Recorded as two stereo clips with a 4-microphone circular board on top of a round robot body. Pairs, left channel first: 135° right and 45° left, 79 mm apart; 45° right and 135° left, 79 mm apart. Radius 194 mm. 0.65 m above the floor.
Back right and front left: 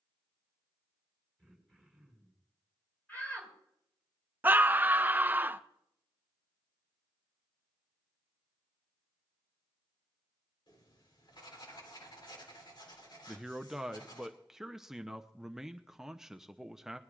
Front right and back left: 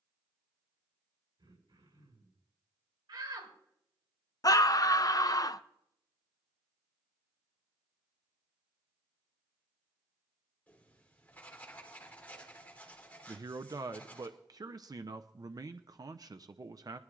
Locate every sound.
1.4 s throat clearing: 140° left, 5.5 m
3.1 s a shout: 155° left, 5.5 m
4.4 s a scream: 20° right, 0.9 m
10.7 s writing: 115° right, 4 m
13.3 s a man speaking: 125° left, 0.8 m